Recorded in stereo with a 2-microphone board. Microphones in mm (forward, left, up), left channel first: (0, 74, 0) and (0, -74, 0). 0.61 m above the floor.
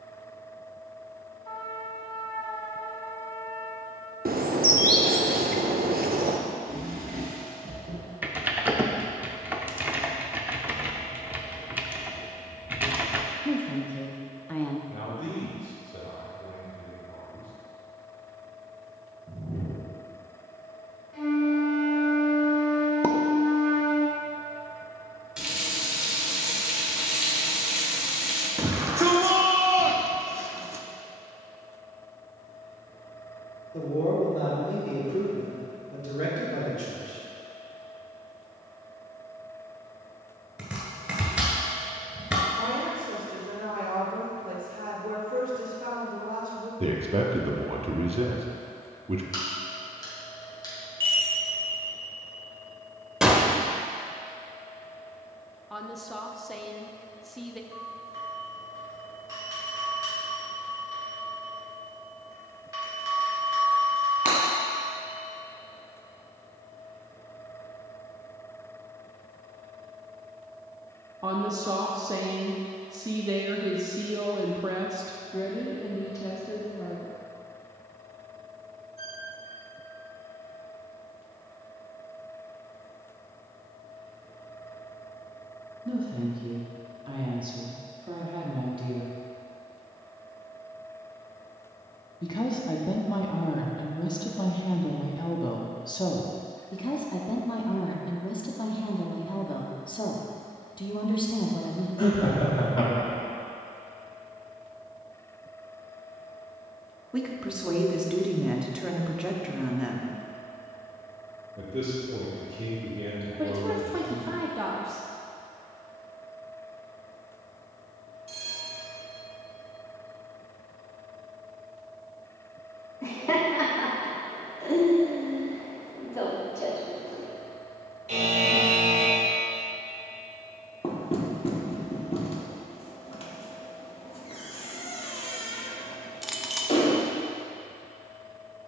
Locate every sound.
1.4 s a trumpet: 25° left (ahead or behind), 0.9 m
4.2 s a bird: 80° right, 0.6 m
6.5 s a drawer: 80° right, 1.7 m
8.2 s typing on a keyboard: 10° right (ahead or behind), 0.5 m
13.4 s a woman speaking: 10° left (ahead or behind), 0.6 m
14.9 s a man speaking: 60° left (ahead or behind), 2.0 m
19.3 s a whoosh: 5° left (ahead or behind), 2 m
21.1 s a flute: 5° left (ahead or behind), 2.5 m
23.0 s a pop: 10° left (ahead or behind), 0.5 m
25.4 s a running tap: 5° right (ahead or behind), 1.3 m
28.6 s a shout: 20° right (ahead or behind), 0.6 m
33.7 s a man speaking: 55° left (ahead or behind), 2 m
40.6 s chopping: 5° right (ahead or behind), 1.8 m
42.5 s a woman speaking: 65° right (ahead or behind), 1.4 m
46.8 s a man speaking: 40° right (ahead or behind), 0.8 m
49.3 s a crack: 25° left (ahead or behind), 2.5 m
51.0 s a chime: 35° right (ahead or behind), 1.3 m
53.2 s a gunshot: 5° right (ahead or behind), 0.7 m
55.7 s a woman speaking: centre (ahead or behind), 0.6 m
57.7 s a doorbell: 25° right (ahead or behind), 2.0 m
64.2 s breaking glass: 60° left (ahead or behind), 1.8 m
71.2 s a woman speaking: 25° right (ahead or behind), 0.6 m
75.3 s a woman speaking: 20° left (ahead or behind), 0.7 m
79.0 s a squeak: 80° right, 1.1 m
85.8 s a woman speaking: 35° right (ahead or behind), 1.1 m
92.2 s a woman speaking: 30° left (ahead or behind), 0.7 m
96.7 s a woman speaking: 30° left (ahead or behind), 0.8 m
102.0 s laughter: 30° left (ahead or behind), 1.3 m
107.1 s a woman speaking: 5° right (ahead or behind), 0.9 m
111.6 s a man speaking: 40° right (ahead or behind), 1.3 m
113.4 s a woman speaking: 20° right (ahead or behind), 0.6 m
118.3 s a bell: 45° right (ahead or behind), 1.1 m
123.0 s laughter: 20° left (ahead or behind), 1.3 m
128.1 s a buzzer: 55° right (ahead or behind), 2.0 m
130.8 s knocking: 40° left (ahead or behind), 0.9 m
136.2 s a clink: centre (ahead or behind), 0.5 m